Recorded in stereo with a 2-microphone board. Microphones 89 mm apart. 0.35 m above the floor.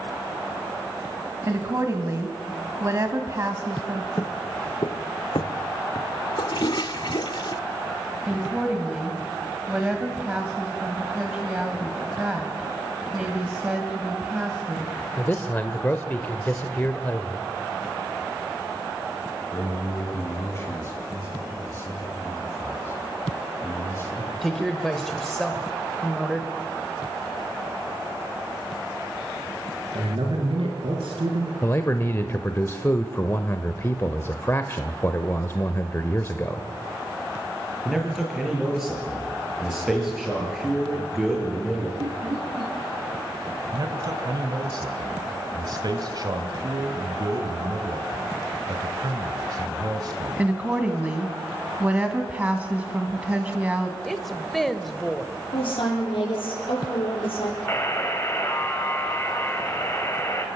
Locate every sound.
1.4 s a woman speaking: 35° right (ahead or behind), 2 m
4.2 s footsteps: 40° left (ahead or behind), 1.3 m; by 6.1 s 65° left (ahead or behind), 2 m
6.4 s a toilet flushing: 55° left (ahead or behind), 0.7 m
8.2 s a woman speaking: 10° right (ahead or behind), 2 m
15.2 s a man speaking: 20° left (ahead or behind), 1.1 m
19.5 s a man speaking: 30° left (ahead or behind), 3.5 m
24.4 s a woman speaking: 5° left (ahead or behind), 1.4 m
29.9 s a man speaking: 75° right (ahead or behind), 5.5 m
31.6 s a man speaking: 30° left (ahead or behind), 1.0 m
37.9 s a man speaking: 5° right (ahead or behind), 5.5 m
42.0 s laughter: 65° right (ahead or behind), 3 m
43.7 s a man speaking: 50° right (ahead or behind), 1.7 m
50.4 s a woman speaking: 15° right (ahead or behind), 2 m
54.0 s a woman speaking: centre (ahead or behind), 1.1 m
55.5 s a woman speaking: 80° left, 8 m
57.7 s a buzzer: 30° left (ahead or behind), 2 m